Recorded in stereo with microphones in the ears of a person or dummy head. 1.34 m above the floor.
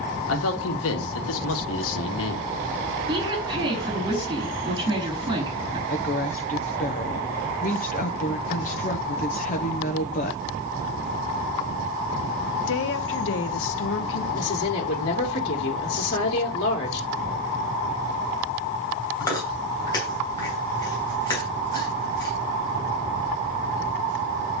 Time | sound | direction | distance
0.3 | a man speaking | 75° left (ahead or behind) | 1.4 m
3.1 | a woman speaking | 25° right (ahead or behind) | 3.5 m
5.9 | a woman speaking | 40° left (ahead or behind) | 1.0 m
12.7 | a woman speaking | 65° left (ahead or behind) | 0.9 m
14.3 | a woman speaking | 60° left (ahead or behind) | 1.6 m
19.2 | chewing | 15° left (ahead or behind) | 2.5 m